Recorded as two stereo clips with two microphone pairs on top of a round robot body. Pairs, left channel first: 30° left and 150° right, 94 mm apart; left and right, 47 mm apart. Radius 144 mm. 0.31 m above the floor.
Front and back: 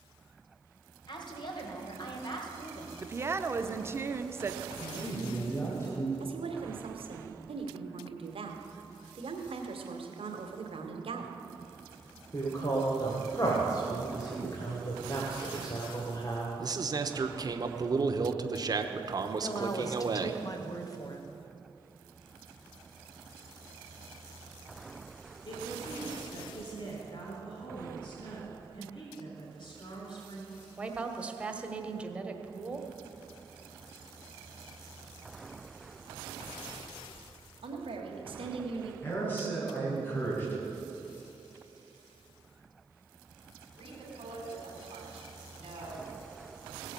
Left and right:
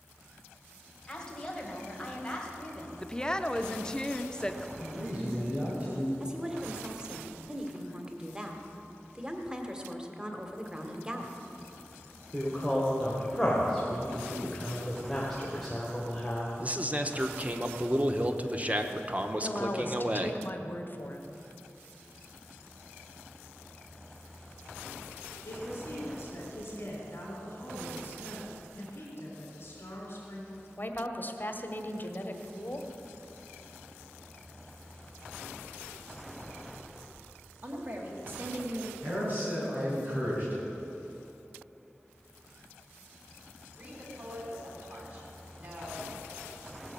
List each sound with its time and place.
1.1 s a woman speaking: 20° left, 3 m
3.0 s a woman speaking: 155° left, 0.9 m
4.8 s a man speaking: 25° right, 2.5 m
6.2 s a woman speaking: 155° right, 1.7 m
12.3 s a woman speaking: 5° left, 2.5 m
16.6 s a man speaking: 120° right, 1.1 m
19.4 s a woman speaking: 50° left, 1.6 m
25.4 s a woman speaking: 50° left, 4 m
30.8 s a woman speaking: 120° left, 1.5 m
37.6 s a woman speaking: 130° right, 2.5 m
39.0 s a man speaking: 35° right, 6 m
43.8 s a woman speaking: 130° right, 4.5 m